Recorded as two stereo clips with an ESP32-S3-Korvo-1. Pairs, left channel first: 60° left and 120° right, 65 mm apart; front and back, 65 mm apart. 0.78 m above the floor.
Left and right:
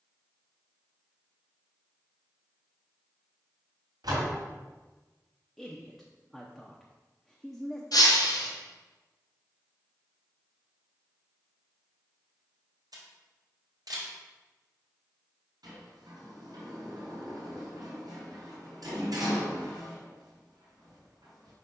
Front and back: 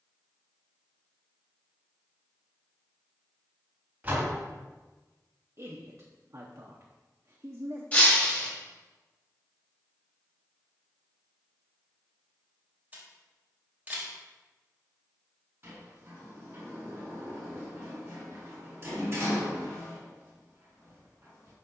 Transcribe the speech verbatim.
Idiot, I thought. He's missed.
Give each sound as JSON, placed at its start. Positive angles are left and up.
{"t": 4.0, "sound": "a door slam", "azimuth_deg": -115, "distance_m": 4.0}
{"t": 5.6, "sound": "a man speaking", "azimuth_deg": 150, "distance_m": 0.8}
{"t": 7.9, "sound": "breaking glass", "azimuth_deg": 70, "distance_m": 2.0}
{"t": 12.9, "sound": "a camera shutter", "azimuth_deg": -120, "distance_m": 3.5}
{"t": 15.6, "sound": "a sliding door", "azimuth_deg": -130, "distance_m": 4.0}